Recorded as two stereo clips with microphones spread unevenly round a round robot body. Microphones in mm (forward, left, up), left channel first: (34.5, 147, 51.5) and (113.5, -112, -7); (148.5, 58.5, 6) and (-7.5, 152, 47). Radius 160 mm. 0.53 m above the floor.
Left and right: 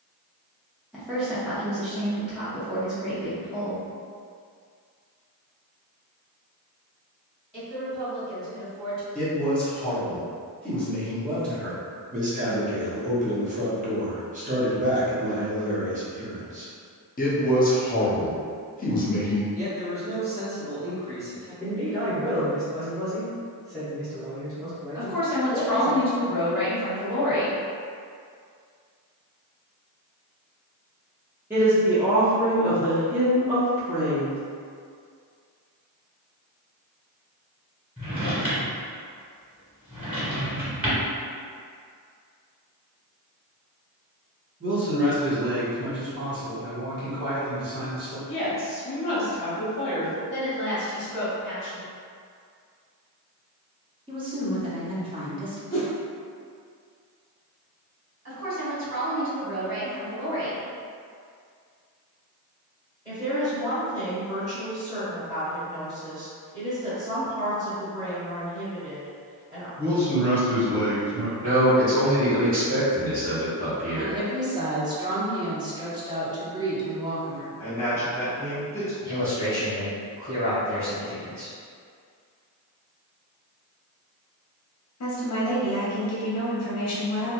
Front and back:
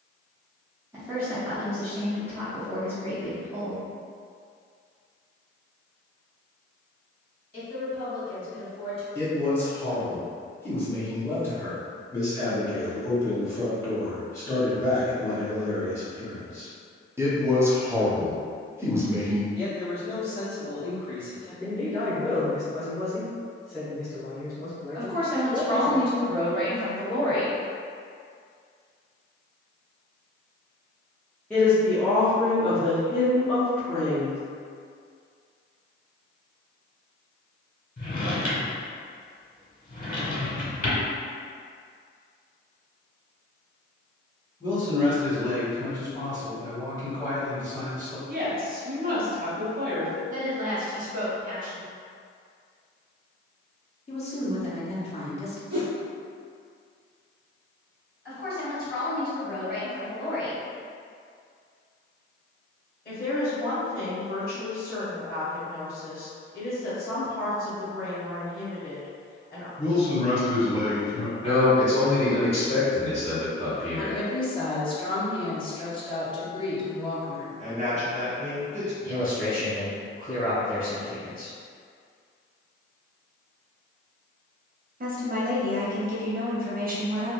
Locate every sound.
0.9 s a woman speaking: 120° right, 0.6 m
7.5 s a woman speaking: 10° left, 1.9 m
9.2 s a man speaking: straight ahead, 1.1 m
12.1 s a man speaking: 80° right, 0.8 m
17.2 s a man speaking: 60° left, 0.7 m
19.5 s a man speaking: 35° right, 1.7 m
21.6 s a man speaking: 5° left, 0.9 m
24.9 s a woman speaking: 140° right, 1.6 m
31.5 s a woman speaking: 55° right, 0.7 m
38.0 s a drawer: 15° left, 1.4 m
44.6 s a man speaking: 60° right, 1.6 m
48.3 s a woman speaking: 140° left, 0.9 m
50.3 s a woman speaking: 135° left, 1.2 m
54.1 s a woman speaking: 25° right, 0.9 m
55.7 s a whoosh: 170° right, 0.7 m
58.2 s a woman speaking: 50° right, 1.7 m
63.0 s a woman speaking: 5° right, 1.6 m
69.8 s a man speaking: 20° left, 1.8 m
71.4 s a man speaking: 55° right, 1.5 m
73.9 s a woman speaking: 25° right, 0.8 m
77.6 s a man speaking: 160° right, 0.6 m
79.0 s a man speaking: 5° left, 1.6 m
85.0 s a woman speaking: 115° left, 0.8 m